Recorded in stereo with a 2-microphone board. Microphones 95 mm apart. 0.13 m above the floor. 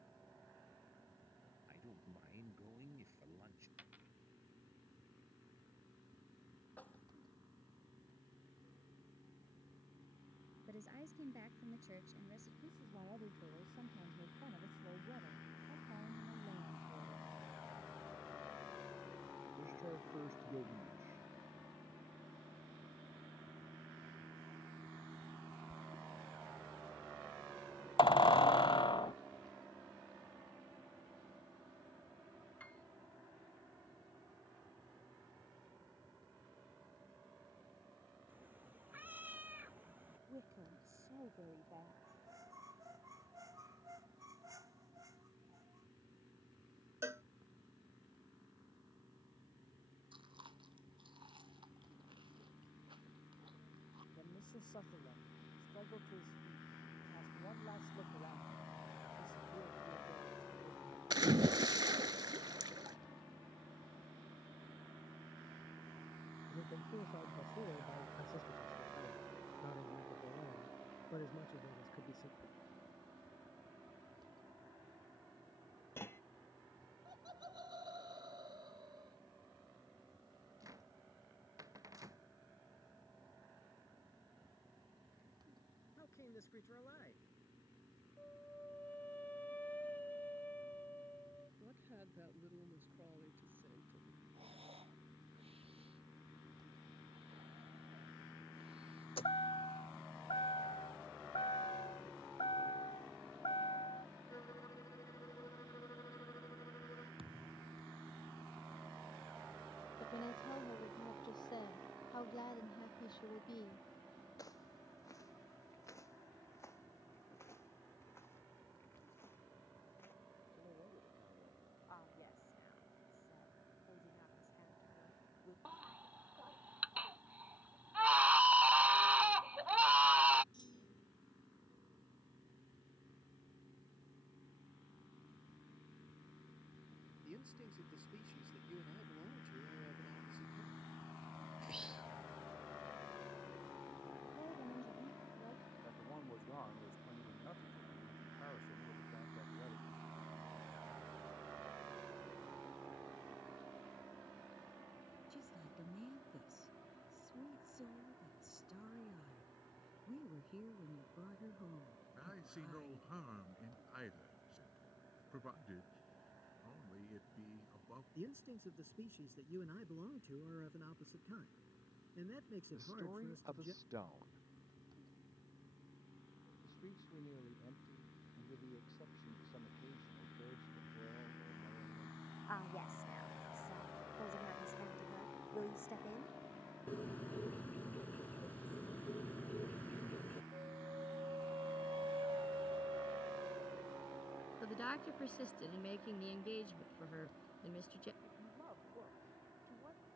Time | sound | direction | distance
1.7 | a man speaking | 30° right (ahead or behind) | ?
3.8 | a dropped coin | 15° right (ahead or behind) | ?
6.8 | keys jangling | 15° left (ahead or behind) | ?
10.7 | a woman speaking | 35° right (ahead or behind) | ?
12.6 | a woman speaking | 55° right (ahead or behind) | ?
19.6 | a man speaking | 30° right (ahead or behind) | ?
25.7 | a squeak | 60° left (ahead or behind) | ?
32.6 | a piano | 15° left (ahead or behind) | ?
38.3 | a cat meowing | 20° right (ahead or behind) | ?
40.3 | a woman speaking | 30° right (ahead or behind) | ?
42.0 | a squeak | 35° right (ahead or behind) | ?
47.0 | a cowbell | 30° right (ahead or behind) | ?
50.1 | chewing | 60° right (ahead or behind) | ?
54.1 | a man speaking | 50° left (ahead or behind) | ?
61.1 | a splash | 50° right (ahead or behind) | ?
66.5 | a man speaking | 45° left (ahead or behind) | ?
72.4 | knocking | 25° left (ahead or behind) | ?
76.8 | laughter | 45° right (ahead or behind) | ?
80.6 | a cupboard door | 35° right (ahead or behind) | ?
86.0 | a man speaking | 30° left (ahead or behind) | ?
88.2 | a flute | 20° left (ahead or behind) | ?
91.6 | a woman speaking | 20° right (ahead or behind) | ?
94.3 | breathing | 85° right | ?
99.2 | a chime | 75° left (ahead or behind) | ?
104.3 | a violin | 35° left (ahead or behind) | ?
107.2 | a thud | 70° right (ahead or behind) | ?
110.0 | a woman speaking | 50° left (ahead or behind) | ?
114.4 | footsteps | 40° left (ahead or behind) | ?
120.5 | a man speaking | 60° right (ahead or behind) | ?
121.9 | a woman speaking | 35° left (ahead or behind) | ?
125.7 | a baby crying | 15° right (ahead or behind) | ?
130.5 | a clunk | 50° left (ahead or behind) | ?
137.2 | a man speaking | 10° right (ahead or behind) | ?
141.6 | whispering | 5° right (ahead or behind) | ?
144.2 | a woman speaking | 50° left (ahead or behind) | ?
145.8 | a man speaking | 25° left (ahead or behind) | ?
155.3 | a woman speaking | 5° right (ahead or behind) | ?
162.2 | a man speaking | 5° right (ahead or behind) | ?
168.2 | a man speaking | 25° right (ahead or behind) | ?
172.7 | a man speaking | 35° right (ahead or behind) | ?
176.6 | a man speaking | 40° left (ahead or behind) | ?
182.5 | a woman speaking | 25° left (ahead or behind) | ?
186.9 | a bird | 20° left (ahead or behind) | ?
190.5 | a flute | 60° right (ahead or behind) | ?
194.6 | a woman speaking | 15° left (ahead or behind) | ?
198.2 | a woman speaking | 30° right (ahead or behind) | ?